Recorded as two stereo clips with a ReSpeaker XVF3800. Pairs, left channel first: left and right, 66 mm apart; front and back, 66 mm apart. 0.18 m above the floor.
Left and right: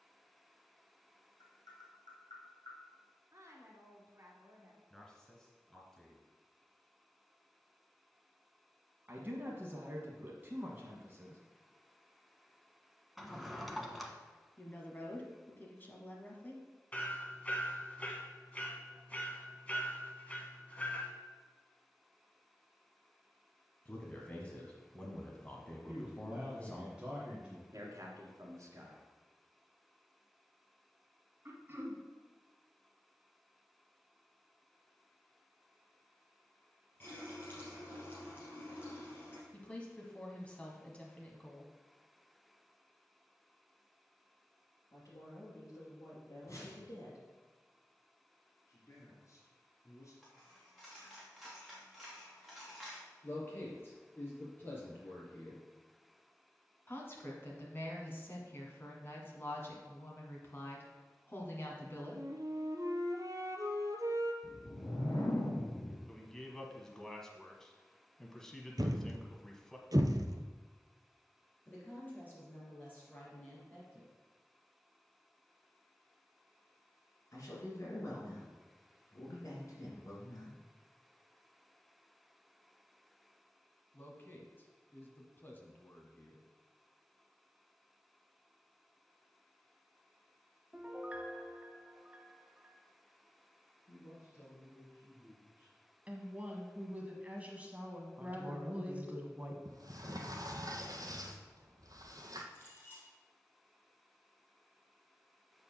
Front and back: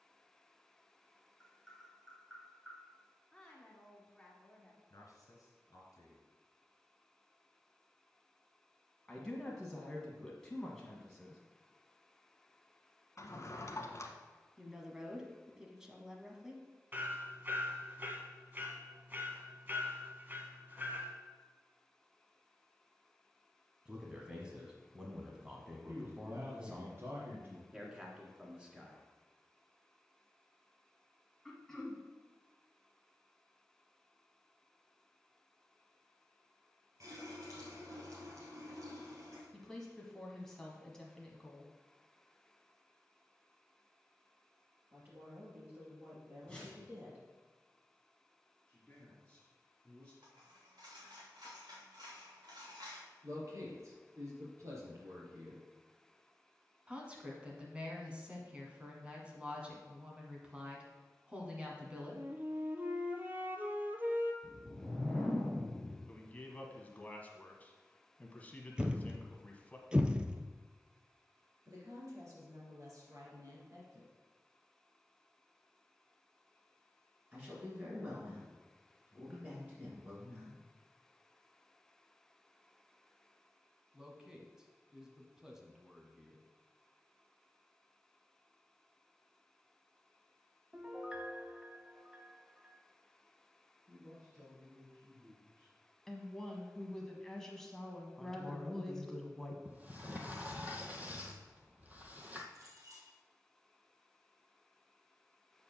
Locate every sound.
1.4 s tapping: 95° left, 3 m
3.3 s a woman speaking: 80° right, 1.7 m
4.9 s a man speaking: 10° left, 2.5 m
9.1 s a man speaking: 75° right, 1.2 m
13.2 s a drawer: straight ahead, 0.9 m
14.6 s a woman speaking: 110° left, 1.2 m
16.9 s hammering: 145° left, 0.9 m
23.9 s a man speaking: 120° left, 1.2 m
25.9 s a man speaking: 155° right, 1.6 m
27.7 s a man speaking: 110° right, 2.0 m
31.4 s throat clearing: 80° right, 1.3 m
37.0 s a running tap: 145° left, 3 m
39.5 s a woman speaking: 65° left, 1.0 m
44.9 s a woman speaking: 120° left, 3.5 m
46.5 s a whoosh: 75° left, 2.5 m
48.7 s a man speaking: 75° left, 2.5 m
50.2 s a dropped coin: 175° left, 2.5 m
53.2 s a man speaking: 145° left, 3.5 m
56.9 s a woman speaking: 115° left, 1.7 m
62.1 s a flute: 120° right, 0.7 m
64.4 s a whoosh: 80° left, 2.5 m
66.1 s a man speaking: 20° left, 1.1 m
68.8 s a thud: 105° right, 0.6 m
71.7 s a woman speaking: 150° left, 3 m
77.3 s a man speaking: 120° left, 3 m
83.9 s a man speaking: 105° left, 1.3 m
90.7 s a piano: 130° right, 0.7 m
93.9 s a man speaking: 125° left, 3 m
96.1 s a woman speaking: 70° right, 1.3 m
98.2 s a woman speaking: 75° right, 1.0 m
99.7 s a sliding door: 115° right, 1.1 m
102.5 s a clink: 145° left, 3 m